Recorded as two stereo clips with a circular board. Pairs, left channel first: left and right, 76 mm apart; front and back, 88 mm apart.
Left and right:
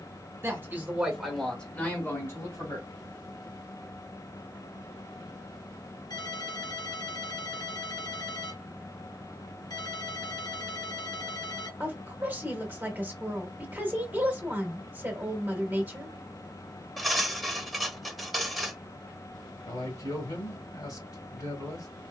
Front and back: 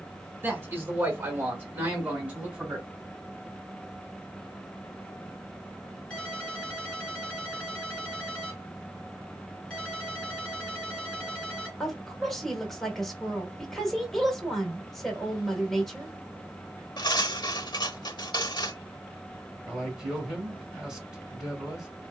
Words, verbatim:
That is the wife I want, and I am going to look for her. Of course he looks like a squirrel, because he is one, said Old Mother Nature. Shall I kill him? Asked Daedalus.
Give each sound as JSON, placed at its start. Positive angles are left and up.
{"t": 0.4, "sound": "a man speaking", "azimuth_deg": -125, "distance_m": 1.7}
{"t": 6.1, "sound": "a ringtone", "azimuth_deg": 80, "distance_m": 2.0}
{"t": 11.8, "sound": "a woman speaking", "azimuth_deg": -80, "distance_m": 1.3}
{"t": 17.0, "sound": "cutlery clinking", "azimuth_deg": 0, "distance_m": 0.8}
{"t": 19.7, "sound": "a man speaking", "azimuth_deg": 100, "distance_m": 1.8}